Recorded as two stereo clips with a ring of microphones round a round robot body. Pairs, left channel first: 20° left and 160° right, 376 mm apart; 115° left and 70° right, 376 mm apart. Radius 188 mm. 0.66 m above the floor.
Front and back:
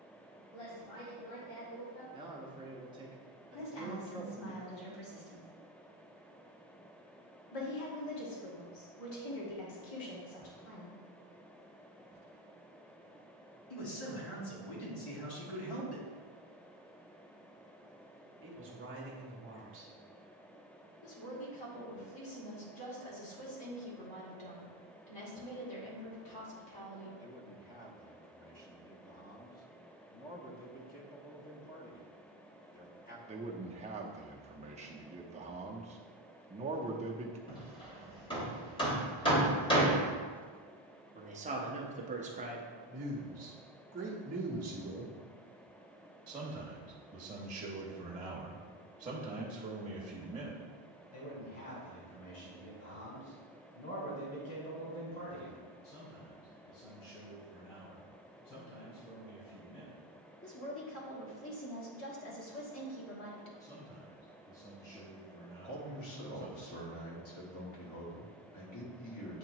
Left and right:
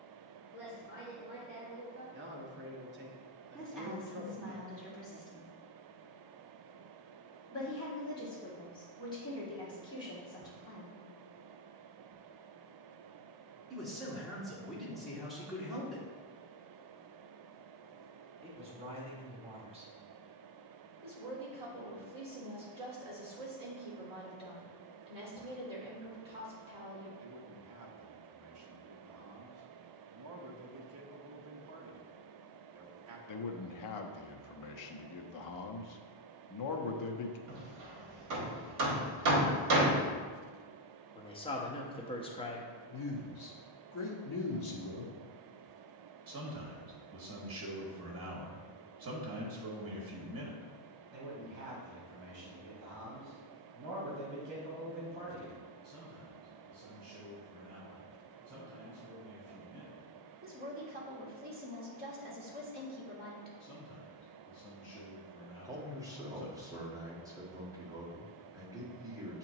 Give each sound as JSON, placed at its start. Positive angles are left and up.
{"t": 0.5, "sound": "a woman speaking", "azimuth_deg": 20, "distance_m": 1.9}
{"t": 2.1, "sound": "a man speaking", "azimuth_deg": -90, "distance_m": 0.8}
{"t": 3.5, "sound": "a woman speaking", "azimuth_deg": 25, "distance_m": 2.0}
{"t": 7.5, "sound": "a woman speaking", "azimuth_deg": 35, "distance_m": 1.4}
{"t": 13.7, "sound": "a man speaking", "azimuth_deg": 20, "distance_m": 1.7}
{"t": 18.4, "sound": "a man speaking", "azimuth_deg": -130, "distance_m": 1.3}
{"t": 21.0, "sound": "a woman speaking", "azimuth_deg": 5, "distance_m": 2.5}
{"t": 27.2, "sound": "a man speaking", "azimuth_deg": -35, "distance_m": 0.8}
{"t": 33.3, "sound": "a man speaking", "azimuth_deg": 135, "distance_m": 0.7}
{"t": 37.5, "sound": "hammering", "azimuth_deg": -50, "distance_m": 1.1}
{"t": 41.1, "sound": "a man speaking", "azimuth_deg": 165, "distance_m": 0.7}
{"t": 42.9, "sound": "a man speaking", "azimuth_deg": 140, "distance_m": 0.8}
{"t": 46.3, "sound": "a man speaking", "azimuth_deg": -85, "distance_m": 1.1}
{"t": 51.1, "sound": "a man speaking", "azimuth_deg": -25, "distance_m": 1.5}
{"t": 55.8, "sound": "a man speaking", "azimuth_deg": -15, "distance_m": 2.5}
{"t": 60.4, "sound": "a woman speaking", "azimuth_deg": -15, "distance_m": 1.3}
{"t": 63.6, "sound": "a man speaking", "azimuth_deg": 95, "distance_m": 1.3}
{"t": 65.6, "sound": "a man speaking", "azimuth_deg": 10, "distance_m": 1.5}